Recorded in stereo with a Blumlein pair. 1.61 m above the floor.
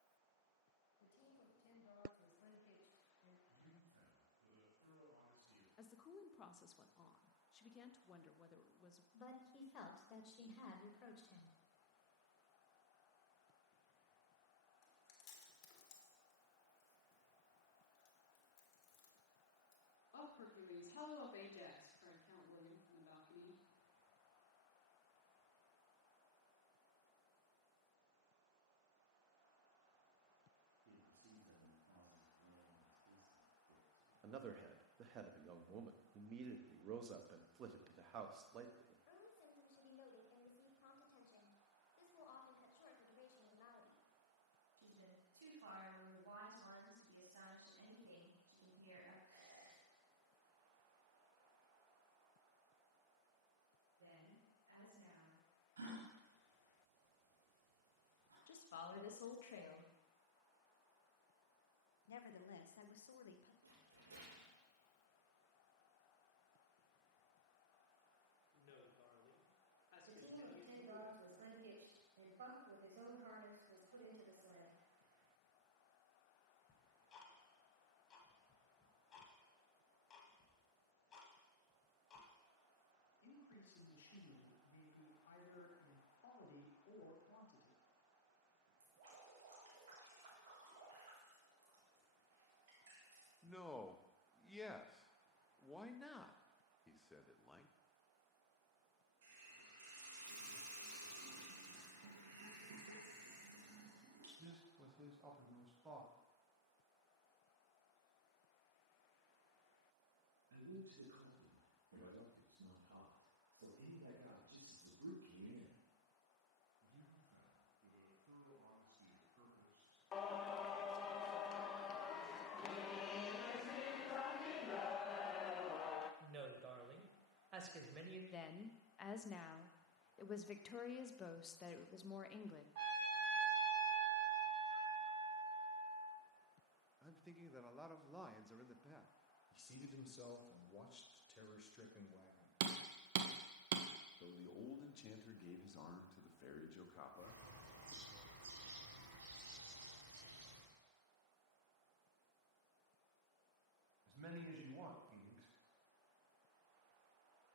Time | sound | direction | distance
1.0 | a woman speaking | 55° left | 1.6 m
3.5 | a man speaking | 70° right | 3.5 m
5.8 | a woman speaking | 25° left | 0.6 m
9.1 | a woman speaking | 30° left | 1.2 m
14.8 | chewing | 40° left | 1.2 m
20.1 | a woman speaking | 60° left | 1.3 m
30.9 | a man speaking | 60° right | 2.5 m
34.2 | a man speaking | 35° right | 0.8 m
39.1 | a woman speaking | 50° left | 1.5 m
44.8 | a woman speaking | 60° right | 2.5 m
49.2 | a squeak | 70° right | 2.5 m
54.0 | a woman speaking | 65° right | 3.5 m
55.8 | a gasp | 70° right | 3.5 m
58.5 | a woman speaking | 65° left | 0.9 m
62.1 | a woman speaking | 65° left | 0.6 m
63.6 | a rattle | 65° right | 3.5 m
68.5 | a woman speaking | 55° left | 1.3 m
70.1 | a woman speaking | 60° right | 2 m
76.7 | ticking | 25° left | 1.3 m
83.2 | a man speaking | 65° left | 1.5 m
88.8 | dripping | 60° right | 2.5 m
93.4 | a man speaking | 5° left | 0.6 m
99.2 | a hiss | 60° right | 2.5 m
104.4 | a man speaking | 15° right | 1.2 m
110.5 | a man speaking | 60° right | 2.5 m
116.8 | a man speaking | 50° right | 2 m
120.1 | singing | 30° left | 0.5 m
126.2 | a woman speaking | 30° right | 1.3 m
128.3 | a woman speaking | 25° left | 0.6 m
132.8 | a trumpet | 55° right | 2 m
137.0 | a man speaking | 5° right | 0.5 m
139.5 | a man speaking | 15° left | 1.1 m
142.6 | hammering | 50° right | 0.5 m
144.2 | a man speaking | 45° left | 0.8 m
147.1 | a bird | 60° right | 2.5 m
154.1 | a man speaking | 40° right | 1.6 m